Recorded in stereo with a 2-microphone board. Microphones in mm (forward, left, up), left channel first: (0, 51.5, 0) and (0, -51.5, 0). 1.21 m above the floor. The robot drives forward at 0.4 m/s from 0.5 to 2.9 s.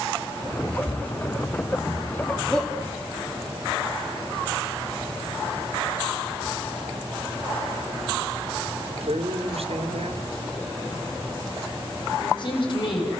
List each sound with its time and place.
0.9 s footsteps: 20° left (ahead or behind), 2.5 m
2.5 s a shout: 5° left (ahead or behind), 2.5 m
8.6 s a man speaking: 80° right, 3 m
12.2 s a woman speaking: 50° left (ahead or behind), 7.5 m